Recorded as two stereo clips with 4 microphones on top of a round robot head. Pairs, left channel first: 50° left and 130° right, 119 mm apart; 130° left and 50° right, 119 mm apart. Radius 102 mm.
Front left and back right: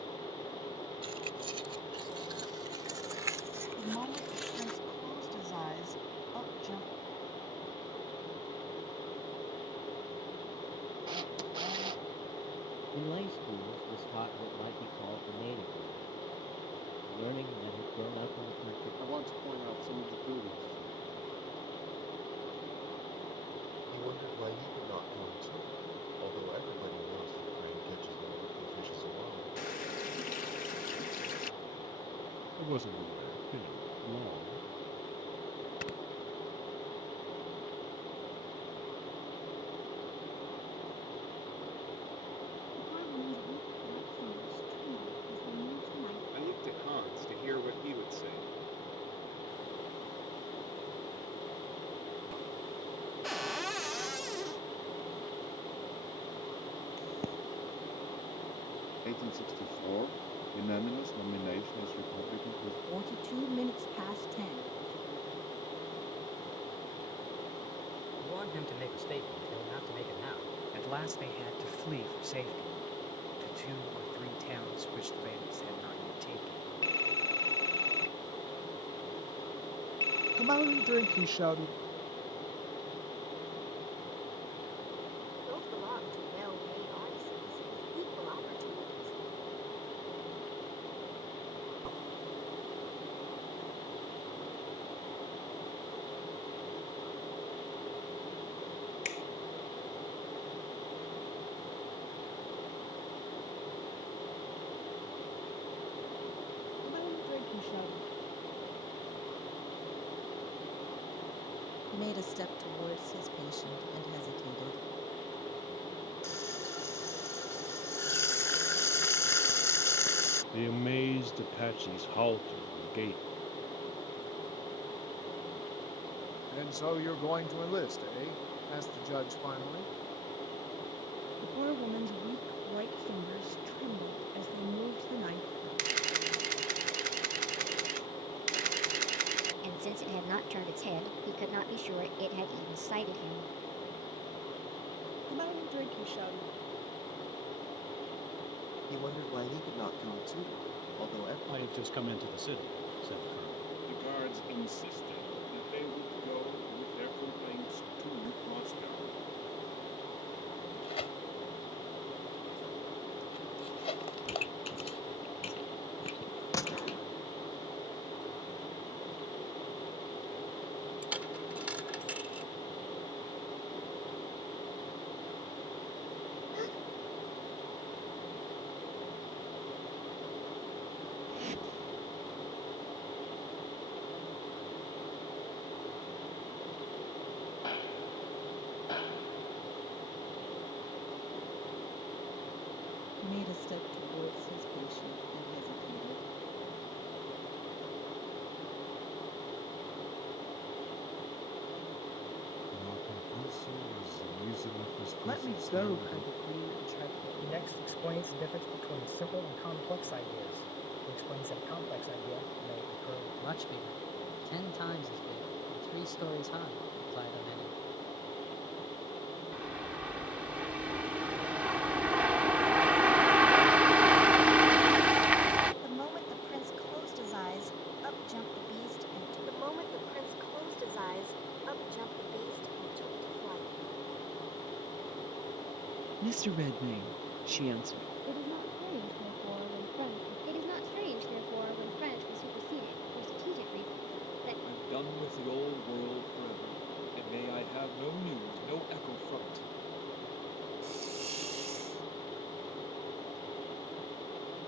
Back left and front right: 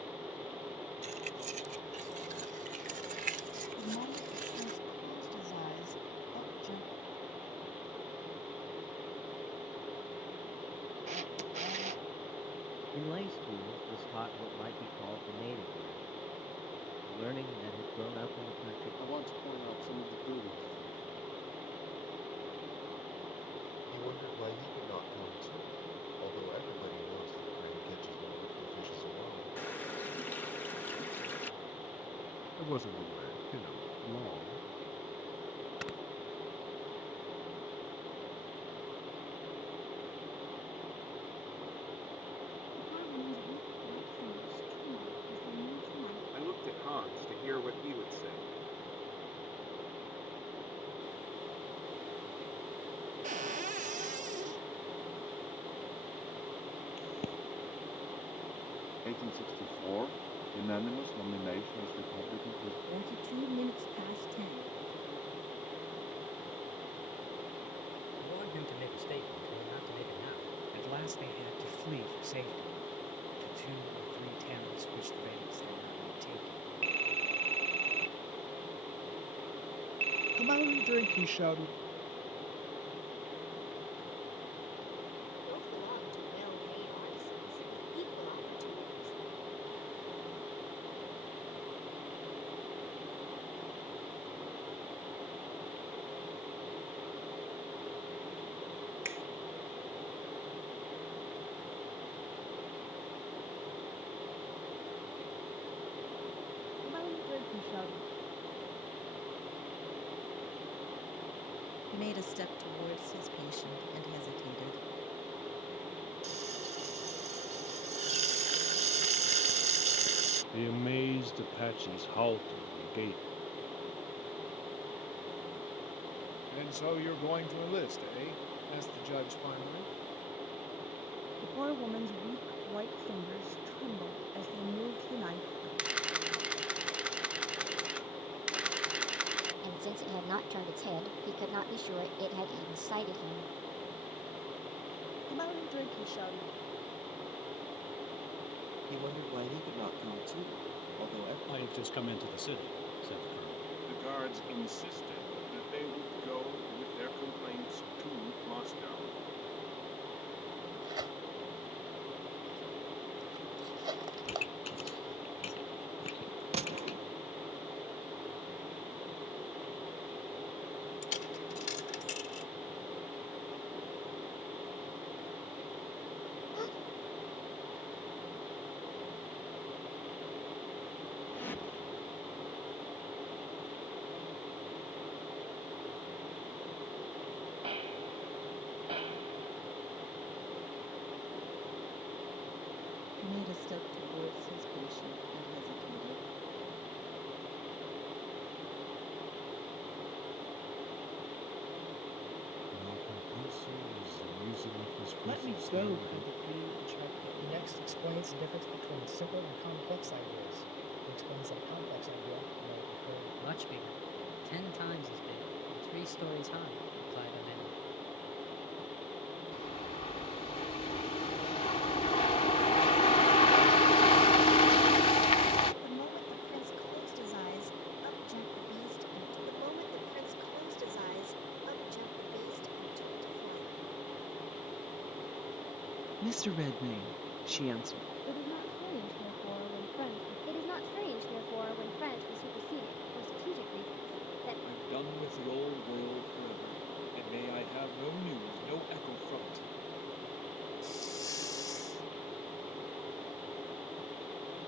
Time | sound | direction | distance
1.0 | keys jangling | 80° right | ?
3.8 | a woman speaking | 140° left | ?
11.1 | a camera shutter | 80° right | ?
12.9 | a man speaking | 50° left | ?
19.0 | a man speaking | 175° left | ?
23.9 | a man speaking | straight behind | ?
29.6 | a running tap | 55° left | ?
32.6 | a man speaking | 160° right | ?
35.8 | snoring | 35° left | ?
42.8 | a woman speaking | 90° left | ?
46.3 | a man speaking | 125° right | ?
53.2 | a cupboard door | 40° right | ?
57.0 | a crack | 165° left | ?
59.0 | a man speaking | 50° left | ?
62.9 | a woman speaking | 40° right | ?
68.2 | a man speaking | 135° left | ?
70.7 | a man speaking | 45° right | ?
76.8 | a phone ringing | 10° right | ?
80.4 | a woman speaking | 70° right | ?
85.5 | a woman speaking | 160° left | ?
99.0 | a finger snap | 15° left | ?
106.8 | a woman speaking | 25° left | ?
111.9 | a woman speaking | 110° left | ?
116.2 | frying | 20° right | ?
120.5 | a man speaking | 85° left | ?
126.5 | a man speaking | 110° left | ?
131.4 | a woman speaking | 125° right | ?
135.8 | a camera shutter | 130° right | ?
139.6 | a woman speaking | 105° right | ?
145.3 | a woman speaking | 170° right | ?
148.9 | a man speaking | 5° right | ?
151.5 | a man speaking | 175° left | ?
153.9 | a man speaking | 35° left | ?
160.5 | tearing paper | 5° left | ?
164.2 | a pop | 90° left | ?
166.5 | a gunshot | 15° right | ?
171.0 | a dropped coin | 150° left | ?
176.5 | a gasp | 70° left | ?
181.3 | a whoosh | 155° right | ?
187.6 | a gunshot | 5° right | ?
193.2 | a woman speaking | 5° left | ?
202.7 | a man speaking | 15° right | ?
205.2 | a woman speaking | 15° right | ?
207.4 | a man speaking | 25° right | ?
213.4 | a man speaking | 110° left | ?
219.5 | a bird | 155° left | ?
225.8 | a woman speaking | 140° left | ?
229.5 | a woman speaking | 50° right | ?
236.2 | a woman speaking | 135° right | ?
238.3 | a woman speaking | 175° right | ?
240.5 | a woman speaking | 155° right | ?
244.7 | a man speaking | 95° left | ?
250.8 | a hiss | 170° right | ?